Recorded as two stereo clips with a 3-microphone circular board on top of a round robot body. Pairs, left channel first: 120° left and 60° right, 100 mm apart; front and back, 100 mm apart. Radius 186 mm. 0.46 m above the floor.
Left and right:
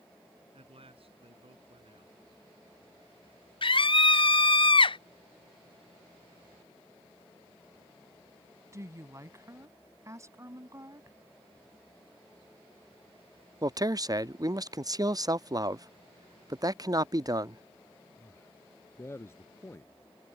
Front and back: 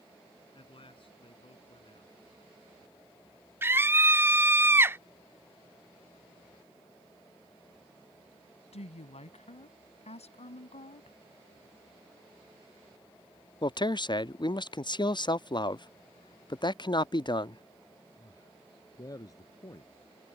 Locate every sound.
0.5 s a man speaking: 30° right
3.6 s a scream: 115° left
8.7 s a woman speaking: straight ahead
13.6 s a man speaking: 20° right
18.2 s a man speaking: 55° left